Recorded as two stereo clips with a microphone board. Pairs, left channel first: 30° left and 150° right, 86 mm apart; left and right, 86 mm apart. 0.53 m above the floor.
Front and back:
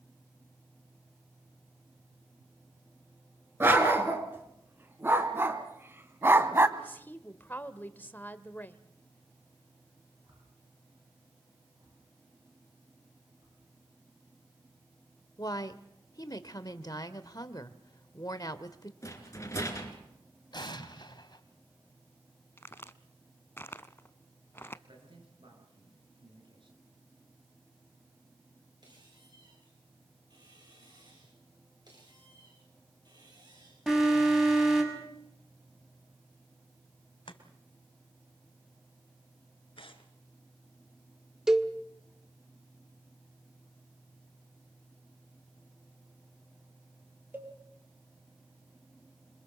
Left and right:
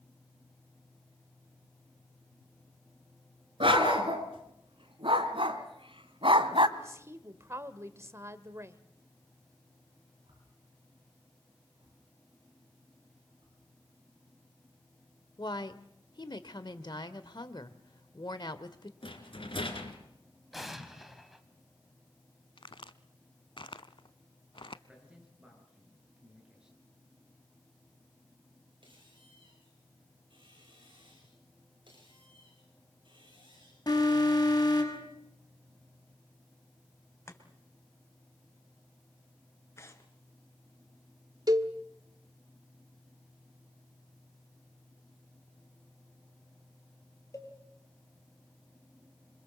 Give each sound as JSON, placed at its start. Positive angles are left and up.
{"t": 3.6, "sound": "a dog barking", "azimuth_deg": -85, "distance_m": 4.0}
{"t": 6.8, "sound": "a woman speaking", "azimuth_deg": -35, "distance_m": 1.6}
{"t": 10.3, "sound": "a whoosh", "azimuth_deg": -110, "distance_m": 9.5}
{"t": 15.4, "sound": "a woman speaking", "azimuth_deg": 70, "distance_m": 1.5}
{"t": 19.0, "sound": "a rattle", "azimuth_deg": 85, "distance_m": 4.5}
{"t": 20.5, "sound": "an explosion", "azimuth_deg": 0, "distance_m": 2.0}
{"t": 22.6, "sound": "a crack", "azimuth_deg": 95, "distance_m": 0.9}
{"t": 24.9, "sound": "a man speaking", "azimuth_deg": -170, "distance_m": 9.0}
{"t": 28.8, "sound": "a squeak", "azimuth_deg": -115, "distance_m": 8.5}
{"t": 33.9, "sound": "an alarm", "azimuth_deg": 125, "distance_m": 6.0}
{"t": 37.3, "sound": "chopping", "azimuth_deg": 35, "distance_m": 3.5}
{"t": 39.8, "sound": "tearing paper", "azimuth_deg": 30, "distance_m": 2.5}
{"t": 41.5, "sound": "a cowbell", "azimuth_deg": -65, "distance_m": 1.5}
{"t": 47.3, "sound": "a cowbell", "azimuth_deg": 140, "distance_m": 6.5}